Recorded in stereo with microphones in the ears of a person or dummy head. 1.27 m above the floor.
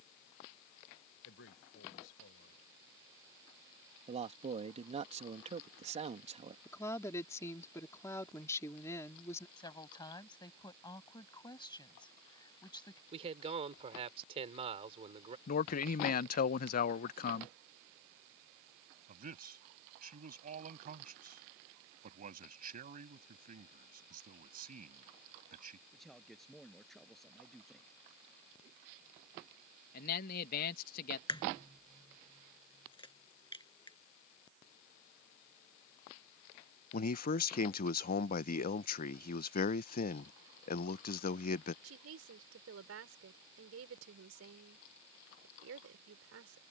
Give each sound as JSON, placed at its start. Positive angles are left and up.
{"t": 1.2, "sound": "a man speaking", "side_deg": 80}
{"t": 4.1, "sound": "a man speaking", "side_deg": -35}
{"t": 6.7, "sound": "a woman speaking", "side_deg": 15}
{"t": 9.6, "sound": "a woman speaking", "side_deg": 25}
{"t": 13.1, "sound": "a man speaking", "side_deg": -30}
{"t": 15.5, "sound": "a man speaking", "side_deg": 50}
{"t": 19.1, "sound": "a man speaking", "side_deg": -45}
{"t": 25.9, "sound": "a man speaking", "side_deg": 0}
{"t": 29.9, "sound": "a man speaking", "side_deg": 55}
{"t": 31.3, "sound": "a crack", "side_deg": 25}
{"t": 36.9, "sound": "a man speaking", "side_deg": 45}
{"t": 41.8, "sound": "a woman speaking", "side_deg": -80}